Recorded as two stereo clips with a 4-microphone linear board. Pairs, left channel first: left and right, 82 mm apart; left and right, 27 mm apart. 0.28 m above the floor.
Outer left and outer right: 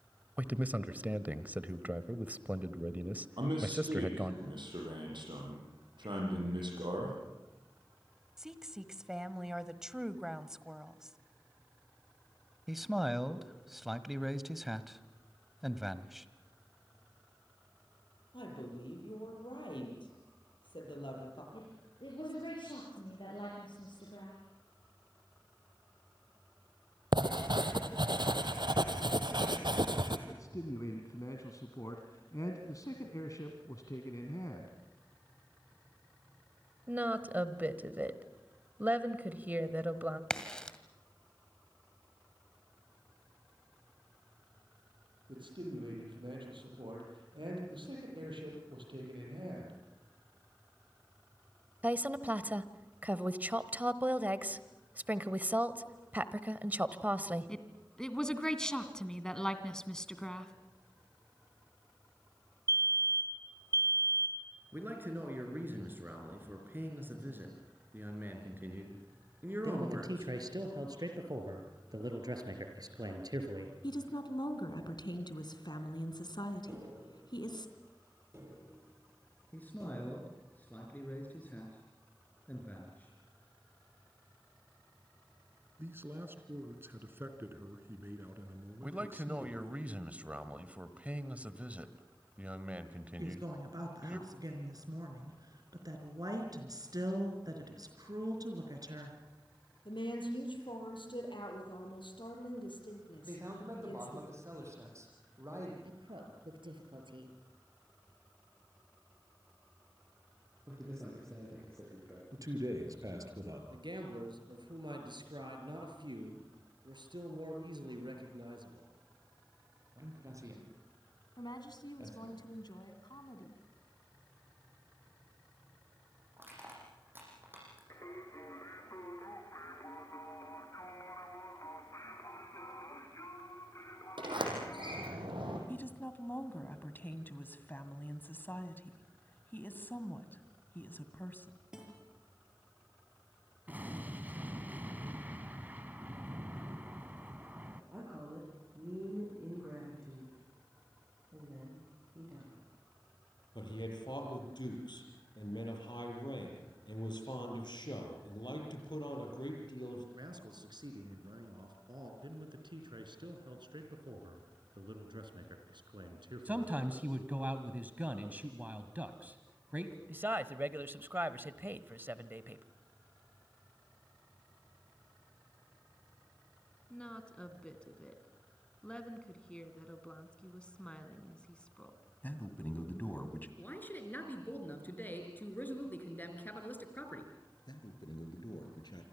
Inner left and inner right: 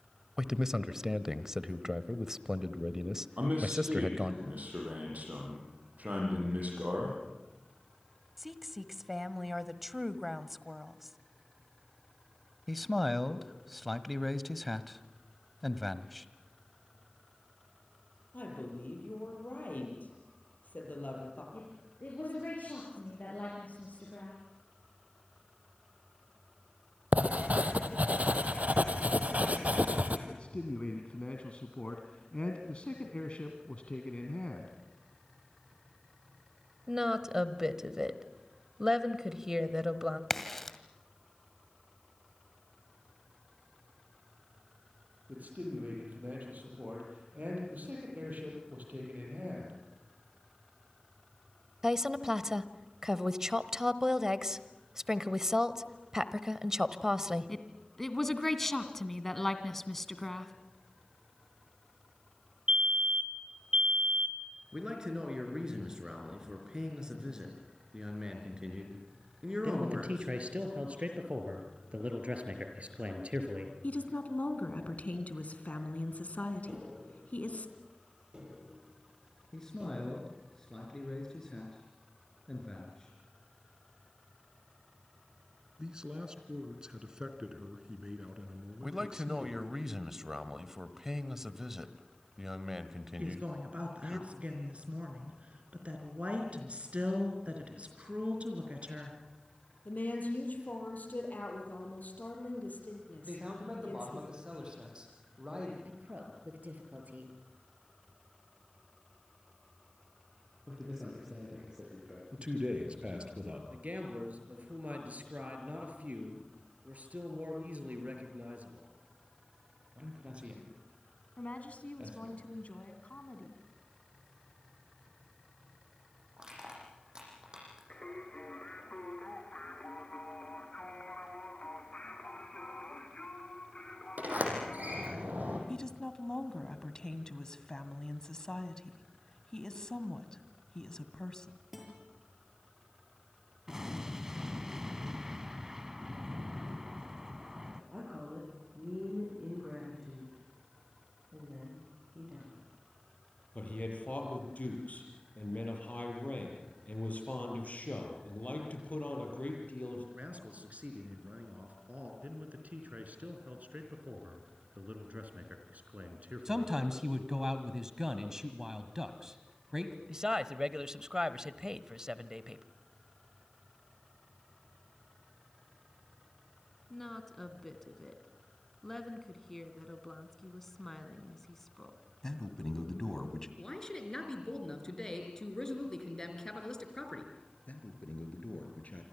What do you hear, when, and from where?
0.4 s a man speaking: 20° right (ahead or behind), 1.0 m
3.4 s a man speaking: 70° right (ahead or behind), 9.5 m
8.4 s a woman speaking: 10° right (ahead or behind), 1.3 m
12.7 s a man speaking: 5° right (ahead or behind), 1.2 m
18.3 s a woman speaking: 70° left (ahead or behind), 8.5 m
21.5 s a woman speaking: 75° left (ahead or behind), 6 m
27.1 s writing: 65° right (ahead or behind), 1.5 m
30.3 s a man speaking: 45° left (ahead or behind), 2 m
36.9 s a woman speaking: 20° right (ahead or behind), 1.2 m
40.3 s a crack: 10° left (ahead or behind), 2.0 m
45.3 s a man speaking: 80° right, 9.5 m
51.8 s a woman speaking: 20° right (ahead or behind), 0.9 m
57.5 s a woman speaking: 5° left (ahead or behind), 2 m
62.7 s a fire alarm: 40° right (ahead or behind), 3 m
64.7 s a man speaking: 25° right (ahead or behind), 4.5 m
69.6 s a man speaking: 55° right (ahead or behind), 4.5 m
73.8 s a woman speaking: 60° left (ahead or behind), 3 m
76.7 s tapping: 30° right (ahead or behind), 8.5 m
79.5 s a man speaking: 20° left (ahead or behind), 4 m
85.8 s a man speaking: 25° right (ahead or behind), 3 m
88.8 s a man speaking: 20° right (ahead or behind), 1.5 m
93.2 s a woman speaking: 50° right (ahead or behind), 4 m
99.8 s a woman speaking: 75° left (ahead or behind), 6.5 m
103.2 s a man speaking: 35° right (ahead or behind), 10 m
105.8 s a woman speaking: 80° right, 5.5 m
110.7 s a man speaking: 30° right (ahead or behind), 8.5 m
112.3 s a man speaking: 45° right (ahead or behind), 5.5 m
113.7 s a man speaking: 70° right (ahead or behind), 6 m
120.0 s a man speaking: 40° right (ahead or behind), 7 m
121.4 s a woman speaking: 60° left (ahead or behind), 2.5 m
126.4 s crushing: 25° right (ahead or behind), 9.5 m
127.9 s singing: 35° left (ahead or behind), 4.5 m
134.2 s a sliding door: 80° right, 6 m
135.7 s a woman speaking: 25° left (ahead or behind), 2 m
141.7 s a guitar: 10° right (ahead or behind), 7 m
143.7 s an explosion: 20° right (ahead or behind), 1.7 m
147.9 s a woman speaking: 25° right (ahead or behind), 8.5 m
153.6 s a man speaking: 65° left (ahead or behind), 7 m
160.1 s a man speaking: 60° right (ahead or behind), 4.5 m
162.2 s a man speaking: 70° right (ahead or behind), 4.5 m
166.4 s a man speaking: 20° right (ahead or behind), 1.4 m
170.1 s a man speaking: 25° right (ahead or behind), 0.9 m
176.9 s a woman speaking: 15° left (ahead or behind), 2.5 m
182.2 s a man speaking: 20° left (ahead or behind), 2 m
183.6 s a man speaking: 25° left (ahead or behind), 4 m
187.7 s a man speaking: 60° left (ahead or behind), 3.5 m